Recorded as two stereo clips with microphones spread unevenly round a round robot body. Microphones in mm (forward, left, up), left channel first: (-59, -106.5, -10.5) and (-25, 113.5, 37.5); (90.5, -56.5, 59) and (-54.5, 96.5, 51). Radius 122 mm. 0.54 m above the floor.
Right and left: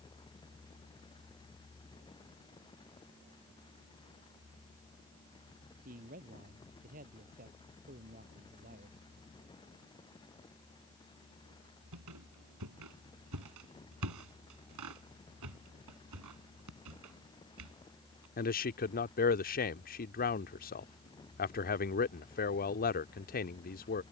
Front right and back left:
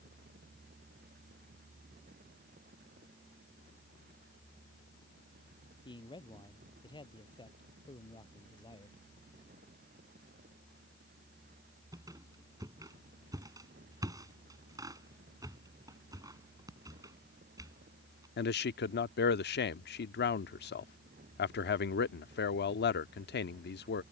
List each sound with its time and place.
5.8 s a man speaking: 25° left
11.9 s a squeak: 60° left
18.4 s a man speaking: 75° right